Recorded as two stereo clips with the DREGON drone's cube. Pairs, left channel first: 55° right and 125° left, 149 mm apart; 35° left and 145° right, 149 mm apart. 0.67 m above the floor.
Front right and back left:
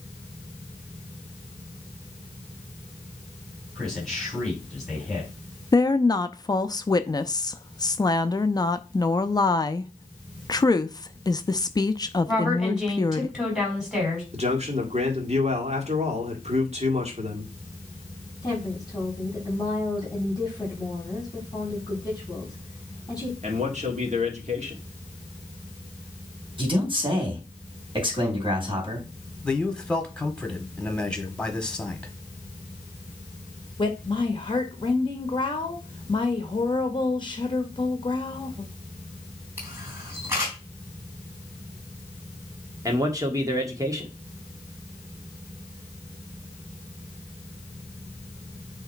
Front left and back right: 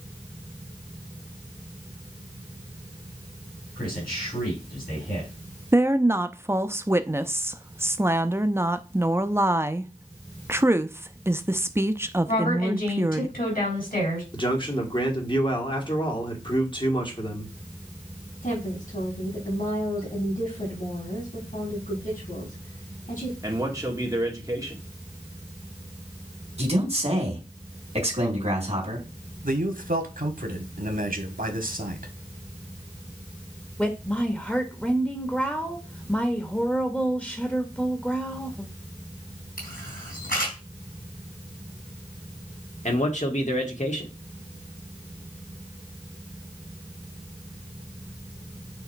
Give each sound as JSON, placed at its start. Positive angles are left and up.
{"t": 3.8, "sound": "a man speaking", "azimuth_deg": 30, "distance_m": 4.5}
{"t": 5.7, "sound": "a woman speaking", "azimuth_deg": -90, "distance_m": 0.6}
{"t": 12.3, "sound": "a woman speaking", "azimuth_deg": 35, "distance_m": 5.0}
{"t": 14.3, "sound": "a man speaking", "azimuth_deg": 85, "distance_m": 1.8}
{"t": 18.4, "sound": "a woman speaking", "azimuth_deg": 10, "distance_m": 5.5}
{"t": 23.4, "sound": "a man speaking", "azimuth_deg": 150, "distance_m": 1.9}
{"t": 26.6, "sound": "a man speaking", "azimuth_deg": 175, "distance_m": 2.5}
{"t": 29.4, "sound": "a man speaking", "azimuth_deg": -140, "distance_m": 1.6}
{"t": 33.8, "sound": "a woman speaking", "azimuth_deg": -40, "distance_m": 1.0}
{"t": 39.6, "sound": "a camera shutter", "azimuth_deg": 50, "distance_m": 3.5}
{"t": 42.9, "sound": "a man speaking", "azimuth_deg": 60, "distance_m": 1.5}